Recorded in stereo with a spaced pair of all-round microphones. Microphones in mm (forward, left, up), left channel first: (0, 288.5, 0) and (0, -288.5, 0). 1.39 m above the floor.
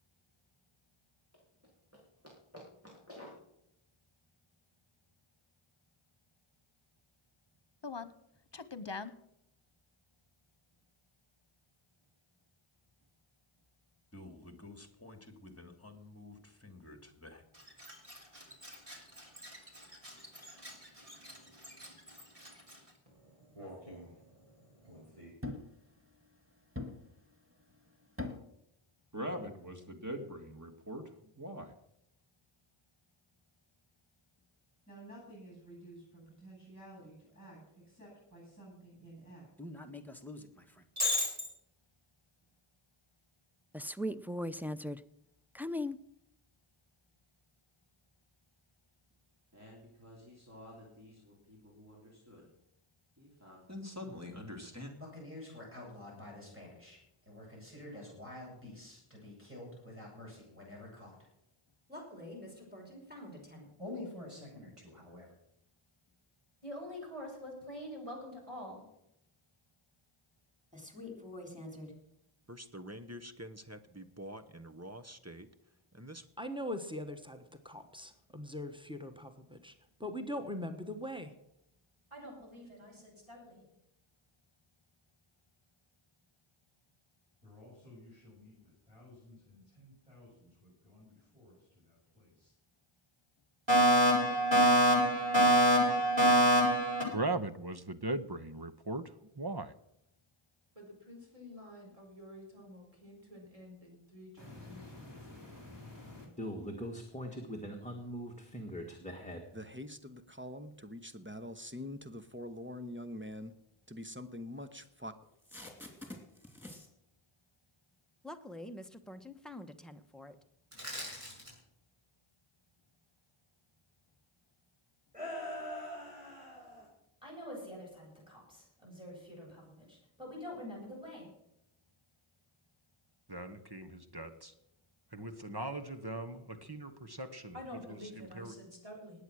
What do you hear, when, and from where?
1.3 s running footsteps: 25° right (ahead or behind), 5.5 m
7.8 s a woman speaking: 45° left (ahead or behind), 0.9 m
14.1 s a man speaking: 25° left (ahead or behind), 2 m
17.5 s a squeak: 75° right (ahead or behind), 2.5 m
23.1 s footsteps: 75° right (ahead or behind), 6.5 m; by 25.3 s 70° right (ahead or behind), 6 m
25.4 s a thud: 20° right (ahead or behind), 1.4 m
29.1 s a man speaking: 30° right (ahead or behind), 1.9 m
34.9 s a woman speaking: 25° right (ahead or behind), 10 m
39.6 s a man speaking: 5° left (ahead or behind), 1.6 m
41.0 s breaking glass: 80° right, 3.5 m
43.7 s a woman speaking: 5° right (ahead or behind), 0.5 m
49.5 s a man speaking: 25° right (ahead or behind), 3.5 m
53.7 s a man speaking: 25° right (ahead or behind), 3 m
55.0 s a man speaking: 20° right (ahead or behind), 8.5 m
61.9 s a woman speaking: 15° right (ahead or behind), 5.5 m
63.8 s a man speaking: 65° right (ahead or behind), 7 m
66.6 s a woman speaking: 75° right (ahead or behind), 5.5 m
70.7 s a woman speaking: 15° right (ahead or behind), 3.5 m
72.5 s a man speaking: 25° right (ahead or behind), 1.0 m
76.4 s a woman speaking: 10° right (ahead or behind), 1.2 m
82.1 s a woman speaking: 65° right (ahead or behind), 9.5 m
87.4 s a man speaking: 10° right (ahead or behind), 8.5 m
93.7 s a fire alarm: 55° right (ahead or behind), 9.5 m
97.1 s a man speaking: 40° right (ahead or behind), 0.8 m
100.8 s a woman speaking: 90° right, 4.5 m
104.4 s a hiss: 45° right (ahead or behind), 3.5 m
106.4 s a man speaking: 10° left (ahead or behind), 1.7 m
109.5 s a man speaking: 20° right (ahead or behind), 1.0 m
115.2 s tape being pulled: 5° right (ahead or behind), 2.5 m
118.2 s a woman speaking: centre (ahead or behind), 1.0 m
120.7 s crushing: 65° right (ahead or behind), 6.5 m
125.1 s a shout: 15° right (ahead or behind), 4.5 m
127.2 s a woman speaking: 10° right (ahead or behind), 9 m
133.3 s a man speaking: 40° right (ahead or behind), 1.3 m
137.5 s a woman speaking: 80° right, 5 m